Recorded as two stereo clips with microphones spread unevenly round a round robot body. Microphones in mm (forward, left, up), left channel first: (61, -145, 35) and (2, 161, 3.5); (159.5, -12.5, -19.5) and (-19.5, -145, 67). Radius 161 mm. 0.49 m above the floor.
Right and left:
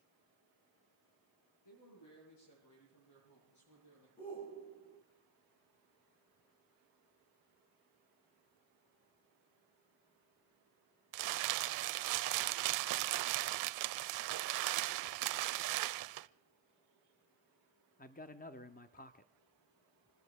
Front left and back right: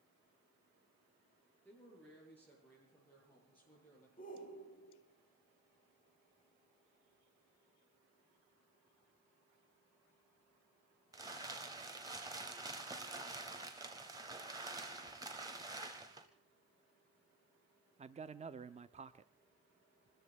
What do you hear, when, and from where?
1.6 s a man speaking: 45° right, 8.5 m
4.2 s a shout: 5° right, 2 m
11.1 s crumpling: 140° left, 0.6 m
18.0 s a man speaking: 65° right, 0.7 m